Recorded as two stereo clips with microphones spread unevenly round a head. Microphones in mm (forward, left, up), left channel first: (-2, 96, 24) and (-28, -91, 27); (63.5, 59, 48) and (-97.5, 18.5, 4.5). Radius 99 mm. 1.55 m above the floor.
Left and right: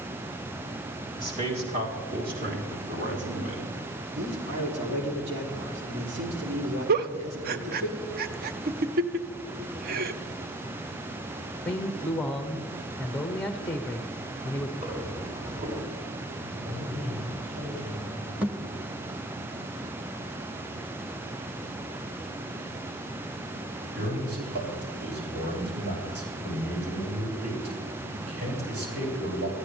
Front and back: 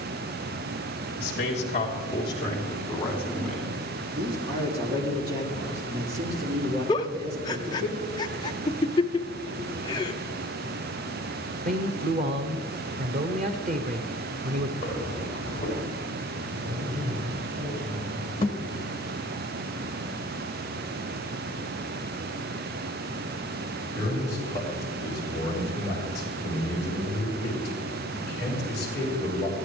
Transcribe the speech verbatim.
Space cop full strength for rights of men. These pirates are regular jackpots, and it seems to me what Ling Luong, and only at daybreak, when he was Erin's fight is more than that. When you do the beat, you can't escape the law.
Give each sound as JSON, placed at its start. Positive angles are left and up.
{"t": 1.2, "sound": "a man speaking", "azimuth_deg": -35, "distance_m": 4.0}
{"t": 4.2, "sound": "a man speaking", "azimuth_deg": -125, "distance_m": 3.5}
{"t": 6.9, "sound": "a giggle", "azimuth_deg": -55, "distance_m": 0.6}
{"t": 11.7, "sound": "a man speaking", "azimuth_deg": 165, "distance_m": 1.0}
{"t": 14.8, "sound": "breathing", "azimuth_deg": -45, "distance_m": 6.5}
{"t": 16.4, "sound": "a woman speaking", "azimuth_deg": -165, "distance_m": 6.0}
{"t": 18.4, "sound": "a thud", "azimuth_deg": -15, "distance_m": 1.2}
{"t": 23.9, "sound": "a man speaking", "azimuth_deg": -60, "distance_m": 6.0}